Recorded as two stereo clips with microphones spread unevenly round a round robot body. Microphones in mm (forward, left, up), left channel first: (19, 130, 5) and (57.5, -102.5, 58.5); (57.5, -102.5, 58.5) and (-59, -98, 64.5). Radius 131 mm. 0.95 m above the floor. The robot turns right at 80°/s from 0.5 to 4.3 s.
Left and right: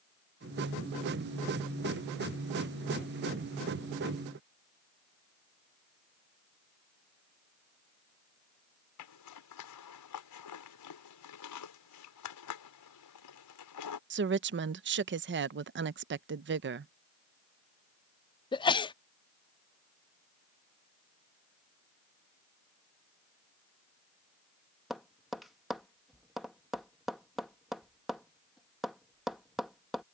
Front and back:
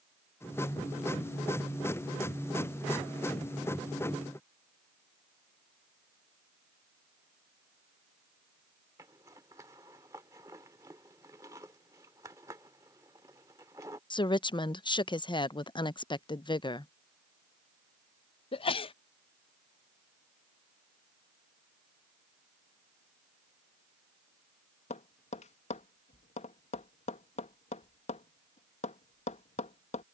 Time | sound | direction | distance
9.0 | a zipper | 105° left | ?
14.1 | a woman speaking | 40° right | ?
18.5 | a sneeze | 35° left | ?
24.9 | tapping | 15° left | ?